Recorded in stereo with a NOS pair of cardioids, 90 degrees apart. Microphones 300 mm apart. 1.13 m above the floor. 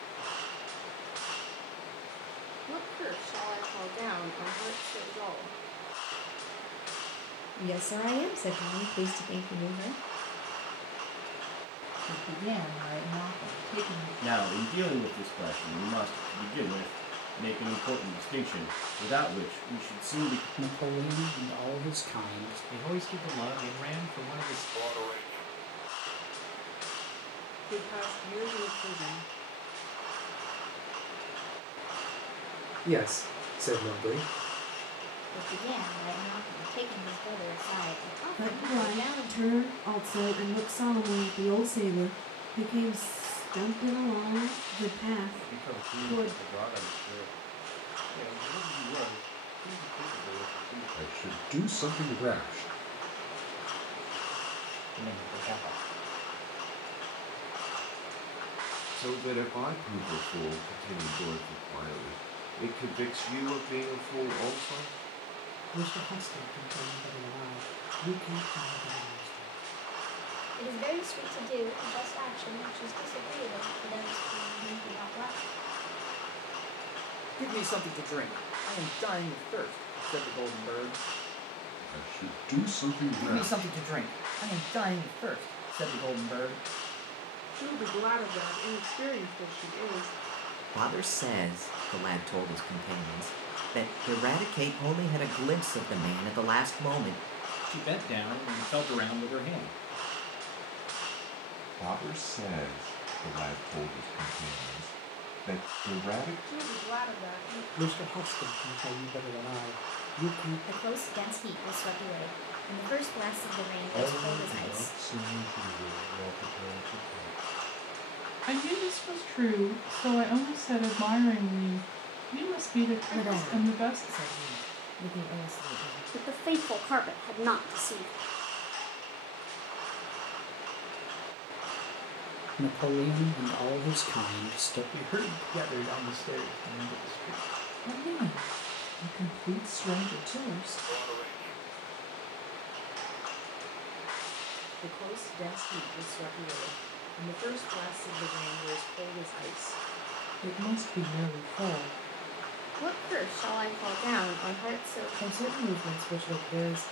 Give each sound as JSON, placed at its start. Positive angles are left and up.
{"t": 2.7, "sound": "a woman speaking", "azimuth_deg": -15, "distance_m": 0.7}
{"t": 7.6, "sound": "a woman speaking", "azimuth_deg": 25, "distance_m": 0.6}
{"t": 12.1, "sound": "a woman speaking", "azimuth_deg": -15, "distance_m": 0.9}
{"t": 14.2, "sound": "a man speaking", "azimuth_deg": -10, "distance_m": 1.0}
{"t": 20.6, "sound": "a man speaking", "azimuth_deg": -30, "distance_m": 0.6}
{"t": 22.7, "sound": "a man speaking", "azimuth_deg": 0, "distance_m": 0.9}
{"t": 24.8, "sound": "a man speaking", "azimuth_deg": -15, "distance_m": 0.8}
{"t": 27.7, "sound": "a woman speaking", "azimuth_deg": 0, "distance_m": 0.5}
{"t": 32.9, "sound": "a man speaking", "azimuth_deg": -10, "distance_m": 0.6}
{"t": 35.3, "sound": "a woman speaking", "azimuth_deg": 20, "distance_m": 0.6}
{"t": 38.4, "sound": "a woman speaking", "azimuth_deg": -15, "distance_m": 0.9}
{"t": 45.3, "sound": "a man speaking", "azimuth_deg": -65, "distance_m": 0.7}
{"t": 51.0, "sound": "a man speaking", "azimuth_deg": 0, "distance_m": 0.8}
{"t": 55.0, "sound": "a man speaking", "azimuth_deg": -20, "distance_m": 0.8}
{"t": 59.0, "sound": "a man speaking", "azimuth_deg": -15, "distance_m": 0.8}
{"t": 65.7, "sound": "a man speaking", "azimuth_deg": -20, "distance_m": 0.8}
{"t": 70.6, "sound": "a woman speaking", "azimuth_deg": 0, "distance_m": 0.8}
{"t": 77.4, "sound": "a man speaking", "azimuth_deg": 10, "distance_m": 0.6}
{"t": 81.8, "sound": "a man speaking", "azimuth_deg": 70, "distance_m": 0.8}
{"t": 83.2, "sound": "a man speaking", "azimuth_deg": -5, "distance_m": 0.9}
{"t": 87.6, "sound": "a woman speaking", "azimuth_deg": -40, "distance_m": 0.5}
{"t": 90.8, "sound": "a man speaking", "azimuth_deg": -45, "distance_m": 0.6}
{"t": 97.7, "sound": "a man speaking", "azimuth_deg": 60, "distance_m": 0.7}
{"t": 101.8, "sound": "a man speaking", "azimuth_deg": -5, "distance_m": 0.9}
{"t": 106.5, "sound": "a woman speaking", "azimuth_deg": 15, "distance_m": 0.8}
{"t": 107.8, "sound": "a man speaking", "azimuth_deg": 10, "distance_m": 0.6}
{"t": 110.7, "sound": "a woman speaking", "azimuth_deg": 40, "distance_m": 0.6}
{"t": 113.9, "sound": "a man speaking", "azimuth_deg": -10, "distance_m": 0.9}
{"t": 118.5, "sound": "a woman speaking", "azimuth_deg": -5, "distance_m": 1.0}
{"t": 123.1, "sound": "a woman speaking", "azimuth_deg": -10, "distance_m": 0.9}
{"t": 126.1, "sound": "a woman speaking", "azimuth_deg": -10, "distance_m": 0.6}
{"t": 132.6, "sound": "a man speaking", "azimuth_deg": 35, "distance_m": 0.6}
{"t": 134.9, "sound": "a man speaking", "azimuth_deg": -15, "distance_m": 0.9}
{"t": 137.8, "sound": "a woman speaking", "azimuth_deg": 0, "distance_m": 0.8}
{"t": 140.9, "sound": "a man speaking", "azimuth_deg": -65, "distance_m": 0.6}
{"t": 144.8, "sound": "a woman speaking", "azimuth_deg": -15, "distance_m": 0.7}
{"t": 150.4, "sound": "a woman speaking", "azimuth_deg": -10, "distance_m": 0.8}
{"t": 152.8, "sound": "a woman speaking", "azimuth_deg": 5, "distance_m": 0.8}
{"t": 155.2, "sound": "a woman speaking", "azimuth_deg": -5, "distance_m": 0.8}